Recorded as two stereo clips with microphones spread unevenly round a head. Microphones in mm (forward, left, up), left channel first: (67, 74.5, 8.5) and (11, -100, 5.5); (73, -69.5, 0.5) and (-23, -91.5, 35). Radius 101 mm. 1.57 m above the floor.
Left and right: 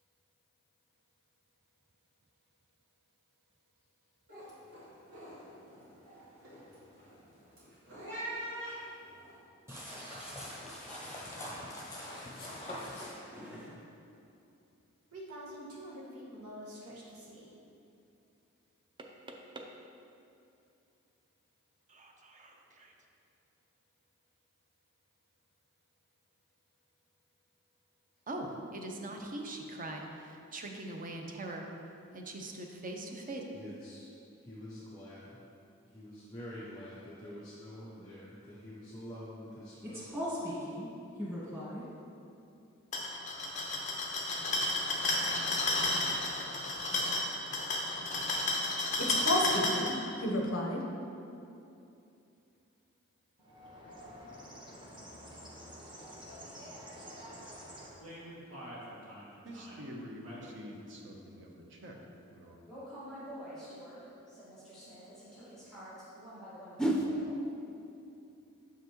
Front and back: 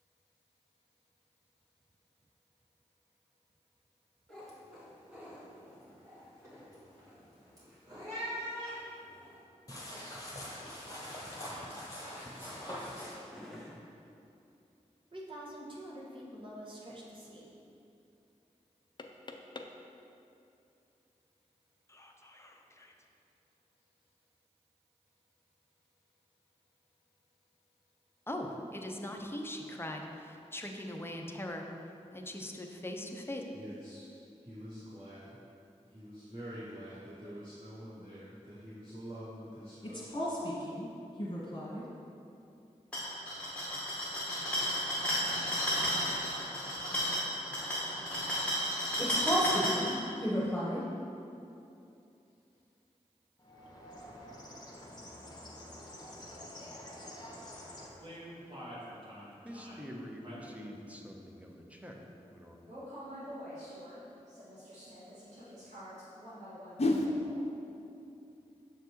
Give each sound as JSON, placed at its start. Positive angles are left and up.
{"t": 4.3, "sound": "a cat meowing", "azimuth_deg": -85, "distance_m": 1.9}
{"t": 9.7, "sound": "footsteps", "azimuth_deg": -45, "distance_m": 1.7}
{"t": 13.2, "sound": "a drawer", "azimuth_deg": -175, "distance_m": 0.6}
{"t": 15.1, "sound": "a woman speaking", "azimuth_deg": -135, "distance_m": 1.5}
{"t": 19.0, "sound": "knocking", "azimuth_deg": -40, "distance_m": 0.5}
{"t": 21.9, "sound": "whispering", "azimuth_deg": -60, "distance_m": 0.7}
{"t": 28.3, "sound": "a woman speaking", "azimuth_deg": -65, "distance_m": 0.7}
{"t": 33.5, "sound": "a man speaking", "azimuth_deg": 140, "distance_m": 0.7}
{"t": 39.8, "sound": "a woman speaking", "azimuth_deg": -30, "distance_m": 1.6}
{"t": 42.9, "sound": "a rattle", "azimuth_deg": 115, "distance_m": 0.7}
{"t": 49.0, "sound": "a woman speaking", "azimuth_deg": 100, "distance_m": 0.8}
{"t": 53.4, "sound": "a bird", "azimuth_deg": -40, "distance_m": 1.1}
{"t": 58.0, "sound": "a man speaking", "azimuth_deg": -135, "distance_m": 2.0}
{"t": 59.5, "sound": "a man speaking", "azimuth_deg": -85, "distance_m": 0.9}
{"t": 62.7, "sound": "a woman speaking", "azimuth_deg": 160, "distance_m": 1.6}
{"t": 66.8, "sound": "a whoosh", "azimuth_deg": -15, "distance_m": 0.6}